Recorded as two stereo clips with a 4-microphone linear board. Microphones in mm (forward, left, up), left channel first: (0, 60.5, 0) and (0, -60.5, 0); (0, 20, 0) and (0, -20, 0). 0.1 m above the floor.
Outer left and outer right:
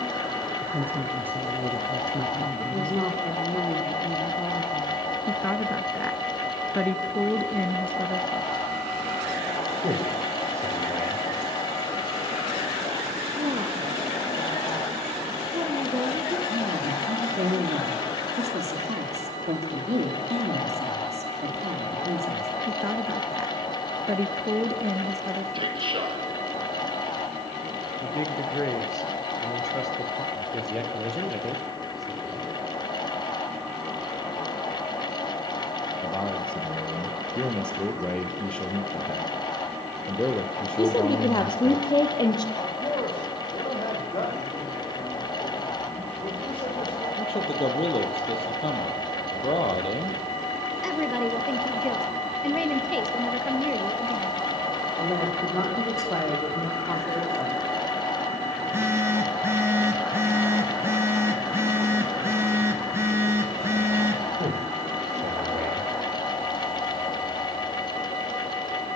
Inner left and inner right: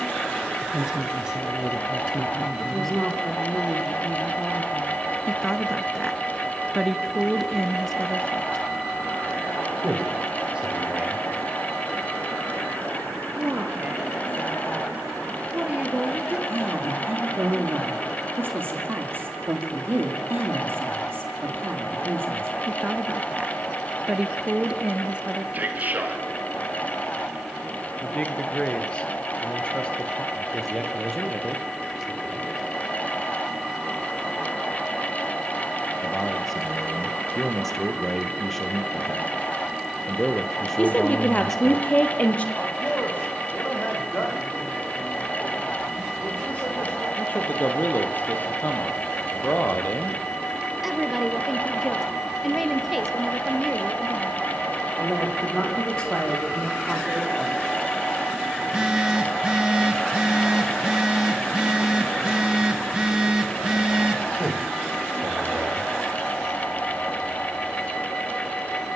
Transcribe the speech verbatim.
was not for the moon, and he thought about it. He thought about that, but he pulled in his other foot. Good. What are you going to do? Very well. This is a house both for you and yourselves, for private reasons. He thought about that, but he pulled in his other foot. You dig the graves, and then trust the pot. Yes, the explanation, I think. Tiramister Ray Ishan Kaka. And therewith he showed Ron. You said you could have sweet cake and. Of course! Never had done. That's what the Gavrilo is supposed to come of. Broad, eh? Everybody will think you're guilty, and Raymond Case will never come near you again. The lead could not be expired with no contrary evidence.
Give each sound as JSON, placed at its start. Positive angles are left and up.
{"t": 0.6, "sound": "a woman speaking", "side_deg": -15, "distance_m": 1.7}
{"t": 2.6, "sound": "a woman speaking", "side_deg": 10, "distance_m": 3.0}
{"t": 5.3, "sound": "a woman speaking", "side_deg": 10, "distance_m": 1.4}
{"t": 9.8, "sound": "a man speaking", "side_deg": -25, "distance_m": 6.0}
{"t": 13.3, "sound": "a woman speaking", "side_deg": -40, "distance_m": 1.9}
{"t": 16.5, "sound": "a woman speaking", "side_deg": -60, "distance_m": 5.5}
{"t": 22.7, "sound": "a woman speaking", "side_deg": -25, "distance_m": 1.3}
{"t": 25.5, "sound": "a man speaking", "side_deg": -45, "distance_m": 2.5}
{"t": 28.0, "sound": "a man speaking", "side_deg": 30, "distance_m": 2.0}
{"t": 30.3, "sound": "a man speaking", "side_deg": 0, "distance_m": 3.0}
{"t": 36.0, "sound": "a man speaking", "side_deg": 10, "distance_m": 2.5}
{"t": 40.8, "sound": "a woman speaking", "side_deg": 35, "distance_m": 2.5}
{"t": 42.5, "sound": "a man speaking", "side_deg": 45, "distance_m": 7.5}
{"t": 47.2, "sound": "a man speaking", "side_deg": 50, "distance_m": 3.0}
{"t": 50.8, "sound": "a woman speaking", "side_deg": -5, "distance_m": 2.0}
{"t": 55.0, "sound": "a woman speaking", "side_deg": 25, "distance_m": 5.5}
{"t": 58.6, "sound": "a phone buzzing", "side_deg": -20, "distance_m": 2.0}
{"t": 64.4, "sound": "a man speaking", "side_deg": -70, "distance_m": 5.5}